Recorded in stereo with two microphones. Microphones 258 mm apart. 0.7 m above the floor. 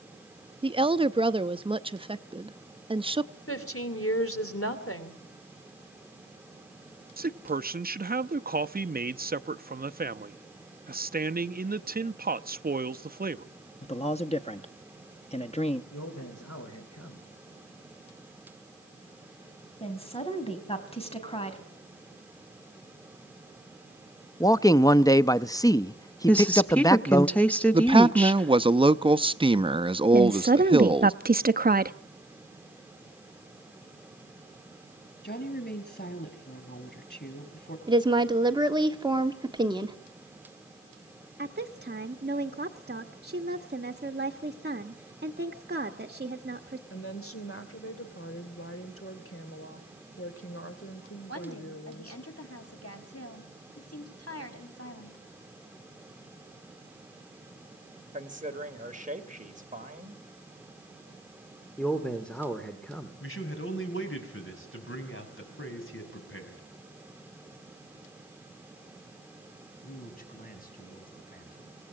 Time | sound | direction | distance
0.6 | a woman speaking | 20° right (ahead or behind) | 0.7 m
3.5 | a woman speaking | 60° left (ahead or behind) | 3.5 m
7.2 | a man speaking | 35° right (ahead or behind) | 0.6 m
13.8 | a man speaking | 25° left (ahead or behind) | 0.8 m
15.9 | a man speaking | 75° left (ahead or behind) | 3.5 m
19.8 | a woman speaking | 25° left (ahead or behind) | 4.5 m
24.4 | a man speaking | 15° left (ahead or behind) | 0.6 m
26.3 | a woman speaking | 5° left (ahead or behind) | 1.1 m
27.7 | a man speaking | 20° right (ahead or behind) | 0.7 m
30.1 | a woman speaking | 35° right (ahead or behind) | 0.7 m
35.2 | a woman speaking | 40° left (ahead or behind) | 4.5 m
37.9 | a woman speaking | 15° right (ahead or behind) | 1.6 m
41.4 | a woman speaking | 40° right (ahead or behind) | 1.4 m
46.9 | a woman speaking | 60° left (ahead or behind) | 2.5 m
51.3 | a woman speaking | 70° left (ahead or behind) | 4.5 m
58.1 | a man speaking | 30° right (ahead or behind) | 2.5 m
61.8 | a man speaking | 5° left (ahead or behind) | 2.5 m
63.2 | a man speaking | 55° left (ahead or behind) | 5.5 m
69.8 | a man speaking | 35° left (ahead or behind) | 5 m